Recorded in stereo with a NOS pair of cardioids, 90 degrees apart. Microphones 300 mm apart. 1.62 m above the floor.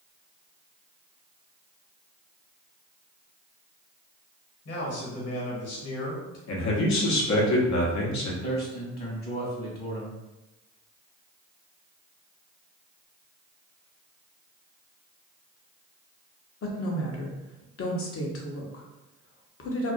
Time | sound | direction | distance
4.7 | a man speaking | 55° left | 1.3 m
6.5 | a man speaking | 70° left | 0.9 m
8.4 | a man speaking | 35° left | 1.0 m
16.6 | a woman speaking | 50° left | 0.8 m